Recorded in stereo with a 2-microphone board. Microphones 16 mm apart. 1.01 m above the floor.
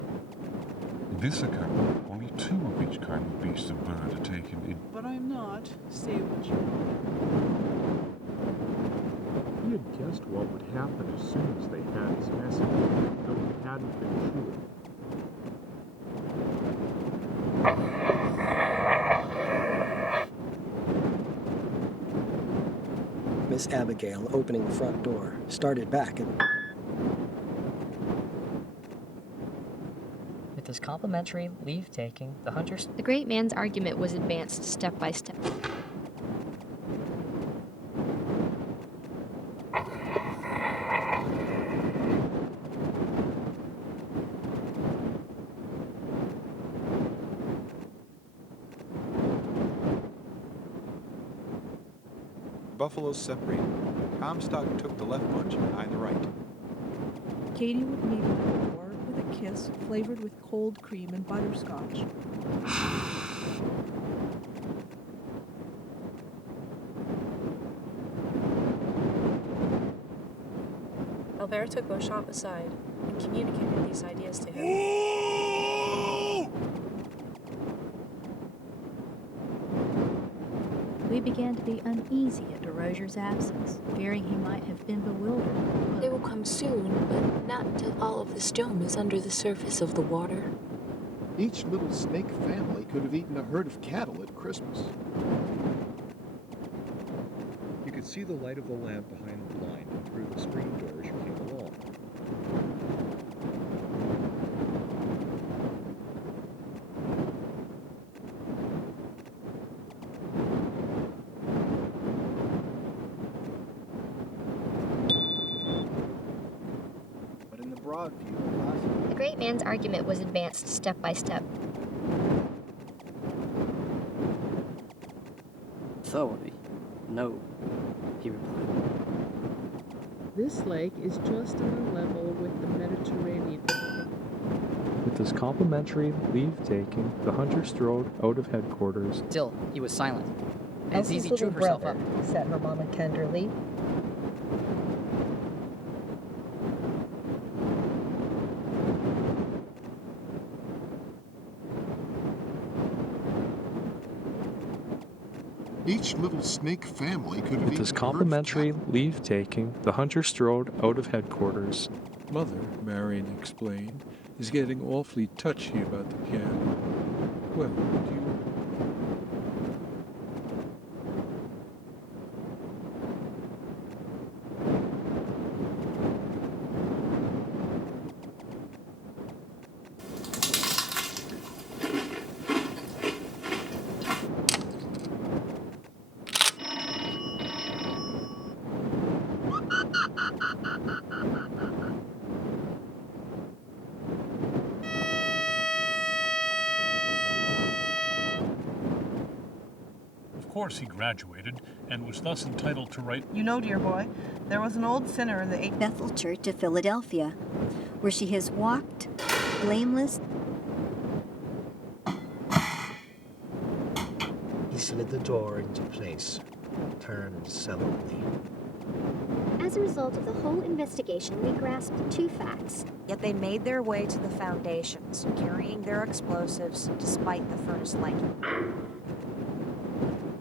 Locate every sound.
1.1 s a man speaking: 70° right (ahead or behind)
4.9 s a woman speaking: 85° right
9.6 s a man speaking: 70° right (ahead or behind)
17.6 s writing: 60° right (ahead or behind)
23.5 s a man speaking: 5° right (ahead or behind)
26.4 s a piano: 15° right (ahead or behind)
30.6 s a man speaking: 80° right
33.0 s a woman speaking: 50° left (ahead or behind)
35.4 s a whoosh: 40° right (ahead or behind)
39.7 s writing: 10° right (ahead or behind)
52.7 s a man speaking: 45° left (ahead or behind)
57.5 s a woman speaking: 50° left (ahead or behind)
62.5 s a whoosh: 75° right (ahead or behind)
71.4 s a woman speaking: 5° left (ahead or behind)
74.5 s a scream: 40° right (ahead or behind)
81.1 s a woman speaking: 75° left (ahead or behind)
86.0 s a woman speaking: 25° left (ahead or behind)
91.4 s a man speaking: 55° right (ahead or behind)
97.8 s a man speaking: 90° right
115.1 s a chime: 70° left (ahead or behind)
117.5 s a man speaking: 55° right (ahead or behind)
119.1 s a woman speaking: 60° right (ahead or behind)
126.0 s a man speaking: 85° right
130.3 s a woman speaking: 25° right (ahead or behind)
133.7 s a piano: 25° left (ahead or behind)
135.1 s a man speaking: 65° right (ahead or behind)
139.3 s a man speaking: 50° right (ahead or behind)
140.9 s a woman speaking: 85° right
155.9 s a man speaking: centre (ahead or behind)
157.7 s a man speaking: 50° left (ahead or behind)
162.3 s a man speaking: 5° right (ahead or behind)
180.0 s chewing: 30° right (ahead or behind)
184.5 s a camera shutter: 5° left (ahead or behind)
186.6 s a phone ringing: 30° right (ahead or behind)
189.5 s a scream: 25° right (ahead or behind)
194.8 s a violin: 55° left (ahead or behind)
200.4 s a man speaking: 5° right (ahead or behind)
203.3 s a woman speaking: 80° right
205.8 s a woman speaking: 50° left (ahead or behind)
209.2 s a door slam: 20° left (ahead or behind)
212.1 s a cupboard door: 10° left (ahead or behind)
214.7 s a man speaking: 70° right (ahead or behind)
219.6 s a woman speaking: 45° right (ahead or behind)
223.1 s a woman speaking: 60° right (ahead or behind)
228.4 s a clunk: 55° right (ahead or behind)